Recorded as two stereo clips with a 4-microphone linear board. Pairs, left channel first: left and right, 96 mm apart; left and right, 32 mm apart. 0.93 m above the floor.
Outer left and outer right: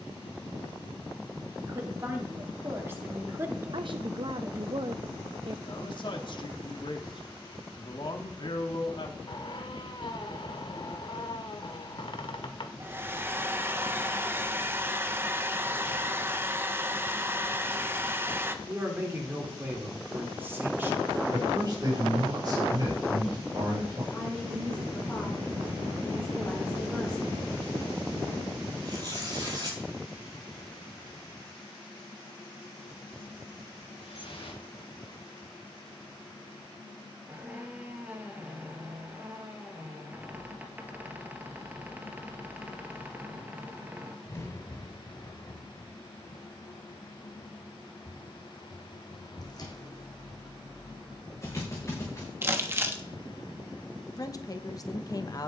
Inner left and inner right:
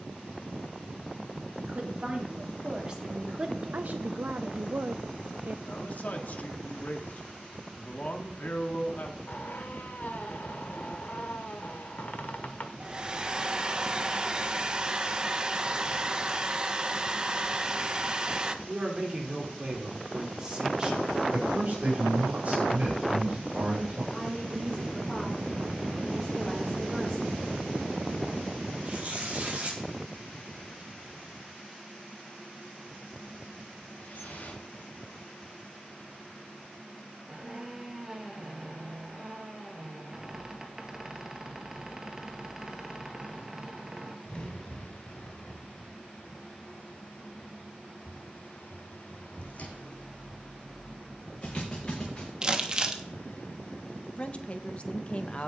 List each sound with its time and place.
1.6 s a woman speaking: 25° right (ahead or behind), 2.5 m
3.7 s a woman speaking: 50° right (ahead or behind), 0.6 m
5.7 s a man speaking: 50° left (ahead or behind), 1.9 m
9.3 s a squeak: 55° left (ahead or behind), 1.3 m
12.8 s a hair dryer: 20° right (ahead or behind), 0.8 m
18.6 s a man speaking: 20° right (ahead or behind), 3 m
21.3 s a man speaking: 45° right (ahead or behind), 3.5 m
24.1 s a woman speaking: 15° left (ahead or behind), 3 m
28.9 s tearing paper: 40° right (ahead or behind), 4.5 m
34.0 s dripping: 65° left (ahead or behind), 3 m
37.3 s a squeak: 15° right (ahead or behind), 1.6 m
44.2 s a crack: 25° left (ahead or behind), 1.9 m
49.4 s footsteps: 40° left (ahead or behind), 2 m; by 52.3 s 30° left (ahead or behind), 4 m
52.4 s crumpling: 20° right (ahead or behind), 1.2 m
54.1 s a woman speaking: 35° left (ahead or behind), 1.0 m